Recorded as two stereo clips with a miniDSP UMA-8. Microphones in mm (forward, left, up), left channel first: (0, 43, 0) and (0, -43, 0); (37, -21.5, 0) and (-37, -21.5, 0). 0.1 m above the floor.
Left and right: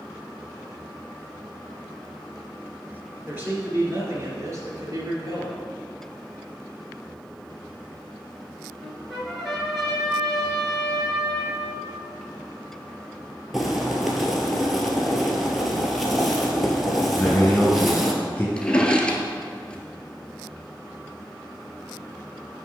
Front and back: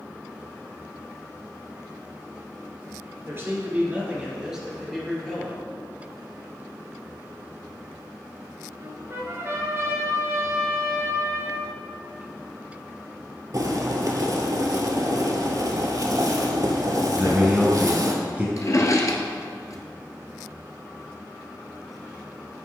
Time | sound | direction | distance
3.2 | a man speaking | 150° right | 1.8 m
8.8 | a trumpet | 175° left | 1.4 m
13.5 | boiling | straight behind | 1.0 m
17.1 | a man speaking | 135° left | 1.6 m
18.6 | a drawer | 15° left | 0.8 m